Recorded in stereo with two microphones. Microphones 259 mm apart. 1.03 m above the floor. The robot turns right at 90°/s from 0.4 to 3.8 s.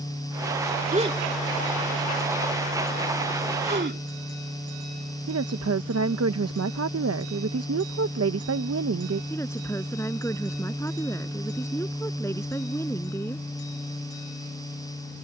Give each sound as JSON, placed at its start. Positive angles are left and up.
{"t": 0.9, "sound": "a gasp", "side_deg": -35}
{"t": 5.3, "sound": "a woman speaking", "side_deg": -70}
{"t": 9.3, "sound": "a woman speaking", "side_deg": 10}